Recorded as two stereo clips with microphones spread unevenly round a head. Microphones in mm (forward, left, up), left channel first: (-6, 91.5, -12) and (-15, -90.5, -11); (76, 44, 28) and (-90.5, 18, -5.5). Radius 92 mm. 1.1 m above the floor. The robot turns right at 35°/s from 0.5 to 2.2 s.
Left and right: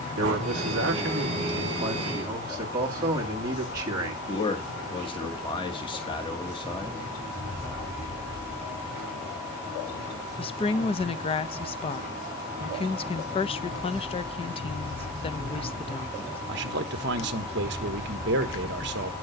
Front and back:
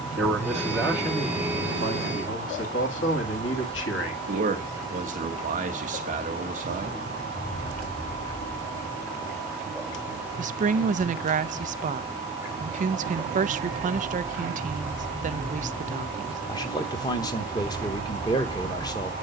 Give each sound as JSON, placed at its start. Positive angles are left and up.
{"t": 0.2, "sound": "a man speaking", "azimuth_deg": -80, "distance_m": 2.5}
{"t": 4.3, "sound": "a man speaking", "azimuth_deg": 150, "distance_m": 1.5}
{"t": 10.4, "sound": "a woman speaking", "azimuth_deg": 150, "distance_m": 0.7}
{"t": 16.5, "sound": "a man speaking", "azimuth_deg": -65, "distance_m": 1.2}